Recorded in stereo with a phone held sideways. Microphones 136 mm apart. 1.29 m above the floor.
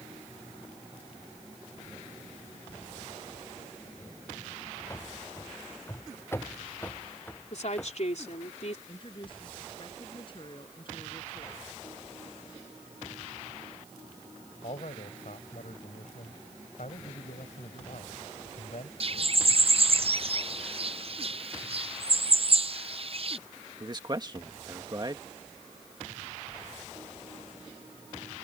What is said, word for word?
Besides Jason, these introducing suspected material into a report. All right, Old muttered the Englishman. Why don't you get us in the car? And then previous question, I replied.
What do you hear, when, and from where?
4.9 s running footsteps: 20° left (ahead or behind); by 7.9 s 10° left (ahead or behind)
7.5 s a woman speaking: 55° left (ahead or behind)
8.9 s a woman speaking: 40° left (ahead or behind)
14.6 s a man speaking: 65° left (ahead or behind)
19.0 s a bird: 45° right (ahead or behind)
23.8 s a man speaking: 30° right (ahead or behind)